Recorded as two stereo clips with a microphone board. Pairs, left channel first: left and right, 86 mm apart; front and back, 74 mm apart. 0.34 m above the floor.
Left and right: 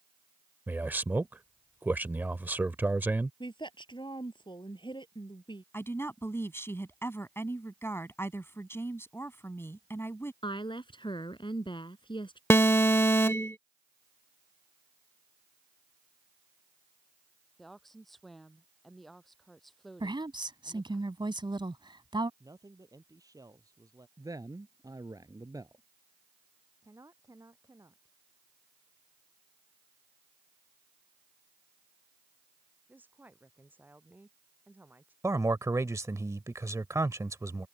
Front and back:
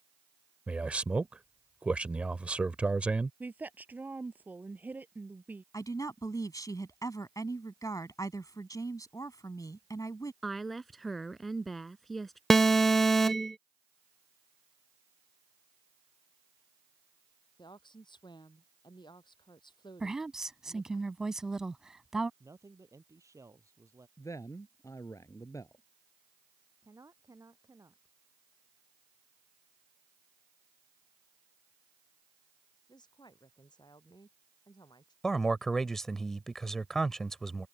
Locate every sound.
0.7 s a man speaking: 125° right
3.4 s a woman speaking: 115° left
5.7 s a woman speaking: 30° left
10.4 s a woman speaking: 90° left
12.5 s an alarm: 80° left
17.6 s a woman speaking: 5° left
20.0 s a woman speaking: 100° right
22.4 s a man speaking: 135° right
24.2 s a man speaking: 45° right
26.8 s a woman speaking: 140° right
32.9 s a woman speaking: 20° right
35.2 s a man speaking: 80° right